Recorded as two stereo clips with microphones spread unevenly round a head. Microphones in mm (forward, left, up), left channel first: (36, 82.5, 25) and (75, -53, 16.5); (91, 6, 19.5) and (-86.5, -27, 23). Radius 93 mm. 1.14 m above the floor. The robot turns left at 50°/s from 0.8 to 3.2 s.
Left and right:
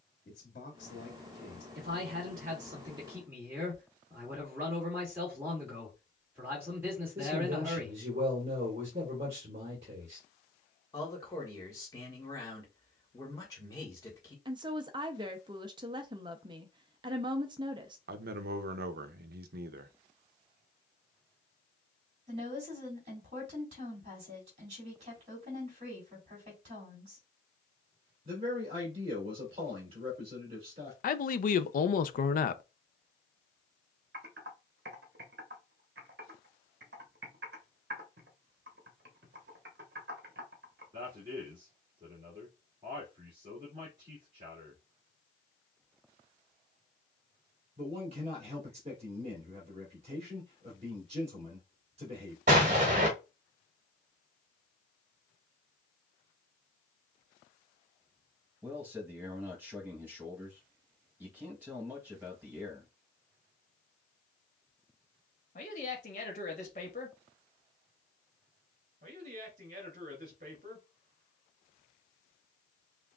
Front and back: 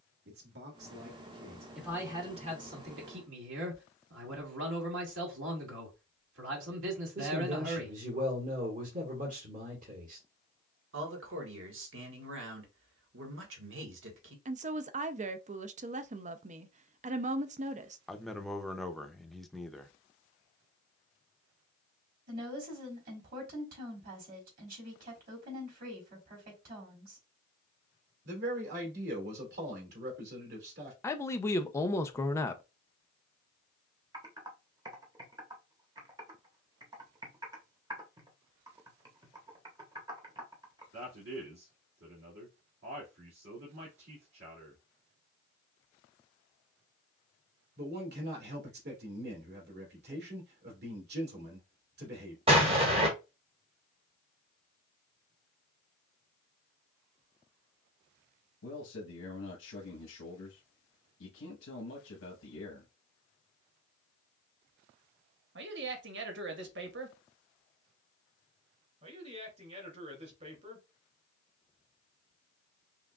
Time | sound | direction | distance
0.2 | a man speaking | 155° left | 1.7 m
1.8 | a man speaking | 80° right | 2 m
7.2 | a man speaking | 125° right | 1.5 m
10.9 | a man speaking | 175° left | 1.5 m
14.4 | a woman speaking | 125° right | 0.5 m
18.1 | a man speaking | 80° right | 0.6 m
22.3 | a woman speaking | 130° right | 3 m
28.2 | a man speaking | 135° right | 2.5 m
31.0 | a man speaking | 85° left | 0.6 m
34.1 | typing on a keyboard | 100° right | 1.0 m
40.9 | a man speaking | 145° right | 2 m
47.8 | a man speaking | 135° right | 2.5 m
52.5 | an explosion | 115° right | 1.3 m
58.6 | a man speaking | 5° left | 1.1 m
65.5 | a man speaking | 160° left | 1.3 m
69.0 | a man speaking | 115° right | 2.5 m